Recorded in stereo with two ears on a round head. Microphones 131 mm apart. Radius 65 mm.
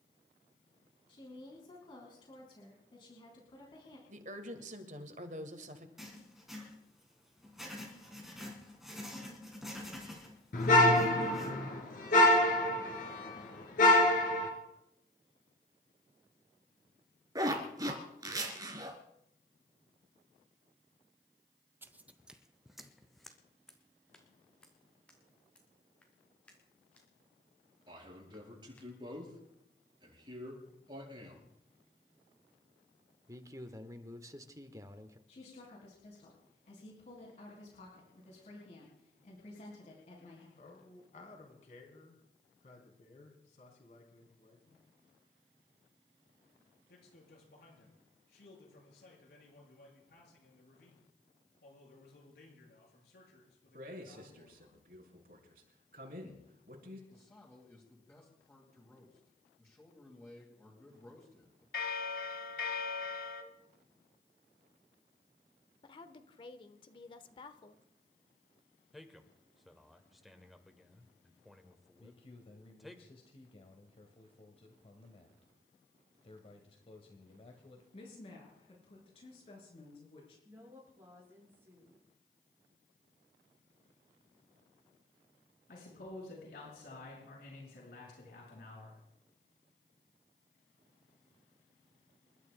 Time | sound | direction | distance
1.1 | a woman speaking | 35° left (ahead or behind) | 4 m
4.1 | a woman speaking | 55° right (ahead or behind) | 1.9 m
6.0 | writing | centre (ahead or behind) | 3.5 m
10.5 | a car horn | 60° left (ahead or behind) | 3 m
17.4 | a zipper | 25° right (ahead or behind) | 2 m
21.8 | footsteps | 15° right (ahead or behind) | 0.8 m
27.9 | a man speaking | 30° right (ahead or behind) | 7.5 m
33.3 | a man speaking | 20° right (ahead or behind) | 1.2 m
35.3 | a woman speaking | 50° left (ahead or behind) | 4.5 m
40.6 | a man speaking | 50° left (ahead or behind) | 4 m
46.9 | a man speaking | 75° left (ahead or behind) | 6.5 m
53.7 | a man speaking | 65° right (ahead or behind) | 5 m
57.1 | a man speaking | 15° left (ahead or behind) | 3 m
61.7 | a bell | 70° left (ahead or behind) | 1.6 m
65.8 | a woman speaking | 35° left (ahead or behind) | 1.1 m
68.9 | a man speaking | centre (ahead or behind) | 1.6 m
72.0 | a man speaking | 40° left (ahead or behind) | 1.7 m
77.9 | a woman speaking | 40° left (ahead or behind) | 5.5 m
80.5 | a woman speaking | 15° right (ahead or behind) | 8 m
85.7 | a man speaking | 70° left (ahead or behind) | 6.5 m